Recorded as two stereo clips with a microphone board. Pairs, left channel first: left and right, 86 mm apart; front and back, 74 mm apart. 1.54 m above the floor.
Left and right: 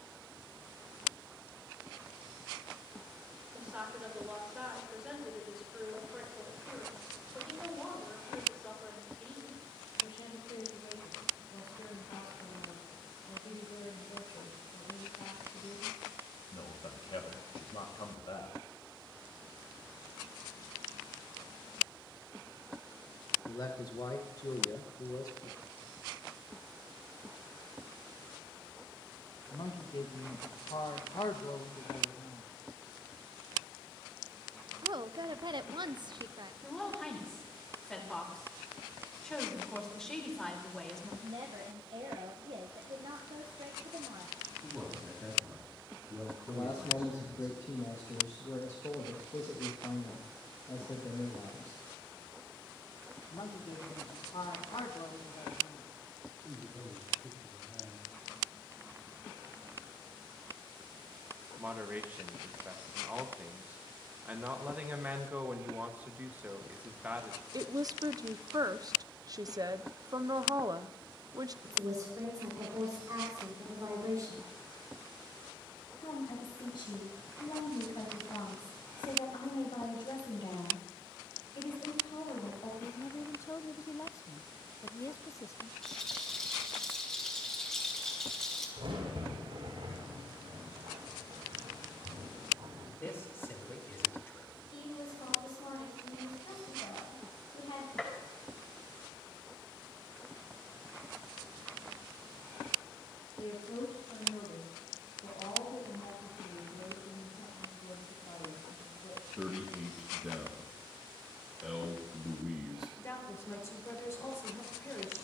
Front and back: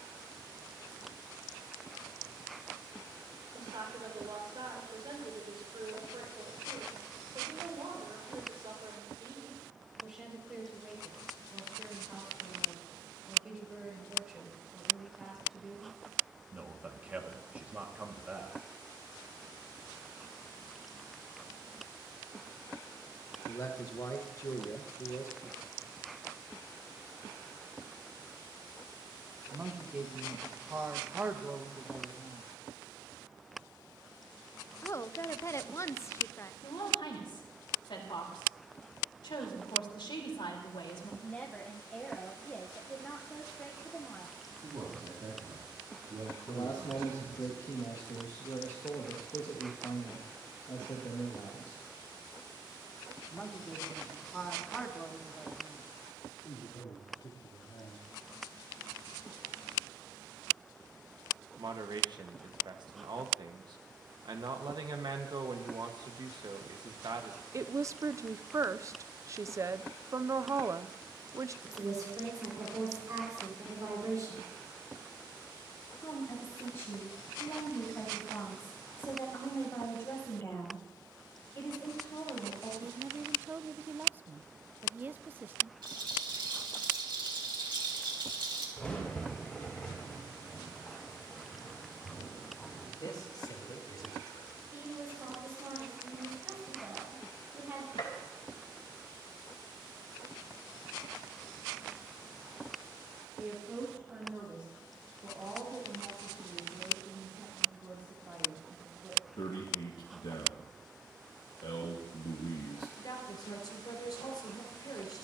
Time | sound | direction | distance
3.5 | a woman speaking | 165° right | 5.5 m
10.0 | a woman speaking | 95° left | 7 m
16.5 | a man speaking | 110° left | 2 m
23.4 | a man speaking | 45° left | 1.3 m
29.5 | a woman speaking | 115° left | 1.7 m
34.8 | a woman speaking | 55° right | 0.6 m
36.6 | a woman speaking | 5° left | 4 m
41.2 | a woman speaking | 75° right | 1.1 m
44.6 | a man speaking | 165° right | 3 m
46.5 | a man speaking | 40° left | 2 m
53.3 | a woman speaking | 75° left | 2 m
56.4 | a man speaking | 5° left | 3 m
61.6 | a man speaking | 160° right | 1.5 m
67.5 | a woman speaking | 130° right | 0.6 m
71.6 | a woman speaking | 140° right | 6 m
76.0 | a woman speaking | 60° left | 8.5 m
82.8 | a woman speaking | 130° left | 0.5 m
85.8 | a rattle | 175° left | 3 m
88.8 | a crack | 80° right | 7 m
93.0 | a man speaking | 25° left | 4 m
94.7 | a woman speaking | 120° left | 8.5 m
98.0 | a gunshot | 10° left | 2.5 m
103.4 | a woman speaking | 110° left | 3 m
109.4 | a man speaking | straight ahead | 2 m
113.0 | a woman speaking | 30° left | 5 m